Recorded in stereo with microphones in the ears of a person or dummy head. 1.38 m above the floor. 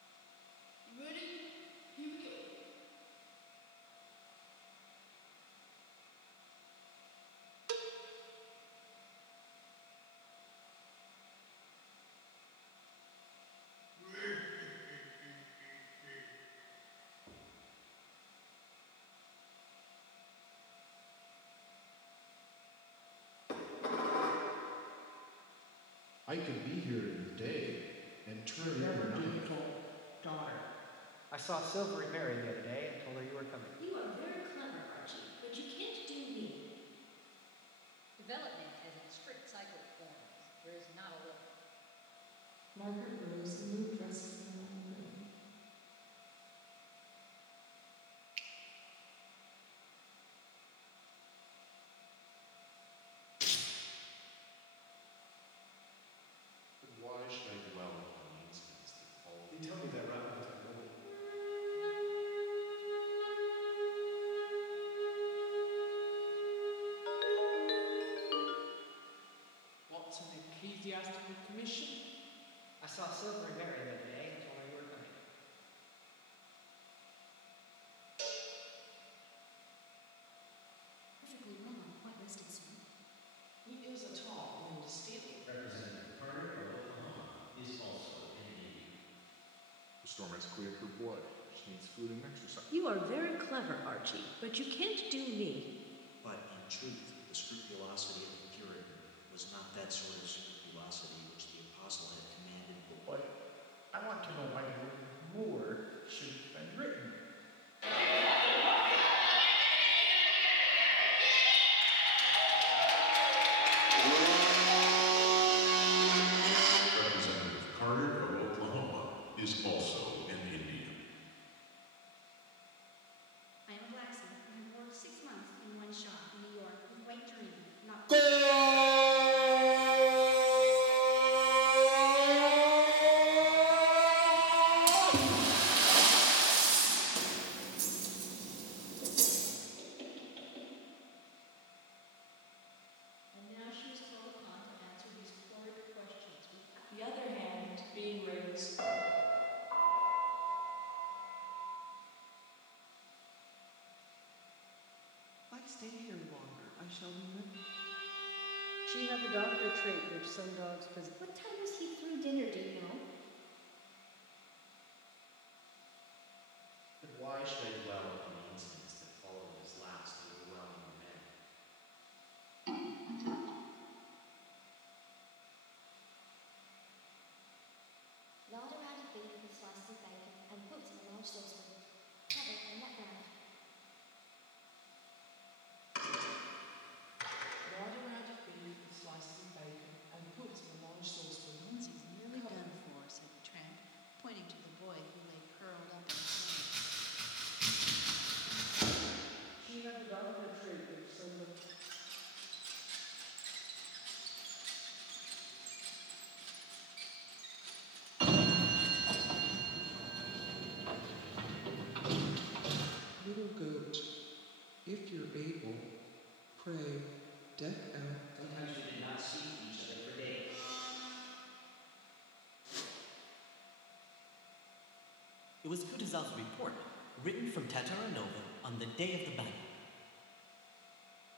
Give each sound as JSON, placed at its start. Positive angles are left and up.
{"t": 0.9, "sound": "a child speaking", "side_deg": 25, "distance_m": 1.3}
{"t": 7.7, "sound": "a cowbell", "side_deg": -55, "distance_m": 0.6}
{"t": 14.0, "sound": "laughter", "side_deg": 0, "distance_m": 3.0}
{"t": 17.3, "sound": "a thud", "side_deg": -25, "distance_m": 1.0}
{"t": 23.5, "sound": "dishes clattering", "side_deg": 55, "distance_m": 1.5}
{"t": 26.3, "sound": "a man speaking", "side_deg": -5, "distance_m": 0.8}
{"t": 28.6, "sound": "a woman speaking", "side_deg": 70, "distance_m": 1.0}
{"t": 31.3, "sound": "a man speaking", "side_deg": 10, "distance_m": 0.8}
{"t": 33.8, "sound": "a woman speaking", "side_deg": 70, "distance_m": 3.5}
{"t": 38.2, "sound": "a woman speaking", "side_deg": -15, "distance_m": 1.1}
{"t": 42.8, "sound": "a woman speaking", "side_deg": 0, "distance_m": 2.5}
{"t": 48.4, "sound": "a finger snap", "side_deg": -35, "distance_m": 0.6}
{"t": 53.4, "sound": "tearing paper", "side_deg": 40, "distance_m": 0.7}
{"t": 56.8, "sound": "a man speaking", "side_deg": -30, "distance_m": 1.7}
{"t": 59.5, "sound": "a man speaking", "side_deg": 65, "distance_m": 3.0}
{"t": 61.0, "sound": "a flute", "side_deg": 60, "distance_m": 1.3}
{"t": 67.1, "sound": "a ringtone", "side_deg": 55, "distance_m": 0.6}
{"t": 69.9, "sound": "a woman speaking", "side_deg": 55, "distance_m": 2.0}
{"t": 72.8, "sound": "a man speaking", "side_deg": 35, "distance_m": 1.6}
{"t": 78.2, "sound": "a cowbell", "side_deg": -35, "distance_m": 1.1}
{"t": 81.2, "sound": "a woman speaking", "side_deg": 85, "distance_m": 1.5}
{"t": 83.7, "sound": "a woman speaking", "side_deg": 0, "distance_m": 3.0}
{"t": 85.5, "sound": "a man speaking", "side_deg": 75, "distance_m": 2.0}
{"t": 90.0, "sound": "a man speaking", "side_deg": -15, "distance_m": 0.6}
{"t": 92.7, "sound": "a woman speaking", "side_deg": -10, "distance_m": 0.6}
{"t": 96.2, "sound": "a man speaking", "side_deg": 85, "distance_m": 1.6}
{"t": 103.1, "sound": "a man speaking", "side_deg": -25, "distance_m": 1.4}
{"t": 107.8, "sound": "a shout", "side_deg": 65, "distance_m": 3.0}
{"t": 113.9, "sound": "a blender", "side_deg": -60, "distance_m": 0.8}
{"t": 116.9, "sound": "a man speaking", "side_deg": 70, "distance_m": 1.8}
{"t": 123.7, "sound": "a woman speaking", "side_deg": 55, "distance_m": 1.7}
{"t": 128.1, "sound": "a shout", "side_deg": -25, "distance_m": 1.0}
{"t": 134.9, "sound": "a splash", "side_deg": -25, "distance_m": 1.1}
{"t": 137.2, "sound": "keys jangling", "side_deg": -70, "distance_m": 1.4}
{"t": 139.8, "sound": "knocking", "side_deg": -35, "distance_m": 3.0}
{"t": 143.3, "sound": "a woman speaking", "side_deg": 60, "distance_m": 1.0}
{"t": 146.9, "sound": "a woman speaking", "side_deg": 50, "distance_m": 3.0}
{"t": 148.8, "sound": "a piano", "side_deg": 70, "distance_m": 3.0}
{"t": 155.5, "sound": "a woman speaking", "side_deg": 5, "distance_m": 0.8}
{"t": 157.5, "sound": "a violin", "side_deg": 5, "distance_m": 3.0}
{"t": 158.9, "sound": "a woman speaking", "side_deg": -20, "distance_m": 0.7}
{"t": 161.2, "sound": "a woman speaking", "side_deg": -40, "distance_m": 0.8}
{"t": 167.0, "sound": "a man speaking", "side_deg": -10, "distance_m": 3.5}
{"t": 172.7, "sound": "a rattle", "side_deg": -60, "distance_m": 1.6}
{"t": 178.5, "sound": "a woman speaking", "side_deg": -20, "distance_m": 1.4}
{"t": 182.3, "sound": "a finger snap", "side_deg": -40, "distance_m": 1.8}
{"t": 185.9, "sound": "typing on a keyboard", "side_deg": 60, "distance_m": 2.0}
{"t": 187.7, "sound": "a woman speaking", "side_deg": -15, "distance_m": 1.7}
{"t": 191.6, "sound": "a woman speaking", "side_deg": 75, "distance_m": 0.8}
{"t": 196.1, "sound": "chopping", "side_deg": -5, "distance_m": 1.2}
{"t": 199.6, "sound": "a woman speaking", "side_deg": -20, "distance_m": 1.8}
{"t": 201.6, "sound": "a squeak", "side_deg": -30, "distance_m": 0.5}
{"t": 208.2, "sound": "a sliding door", "side_deg": -30, "distance_m": 0.6}
{"t": 213.2, "sound": "a woman speaking", "side_deg": -25, "distance_m": 0.6}
{"t": 218.3, "sound": "a man speaking", "side_deg": 60, "distance_m": 1.7}
{"t": 220.4, "sound": "a blender", "side_deg": -20, "distance_m": 3.5}
{"t": 222.7, "sound": "a whoosh", "side_deg": 60, "distance_m": 0.9}
{"t": 225.6, "sound": "a man speaking", "side_deg": 35, "distance_m": 0.8}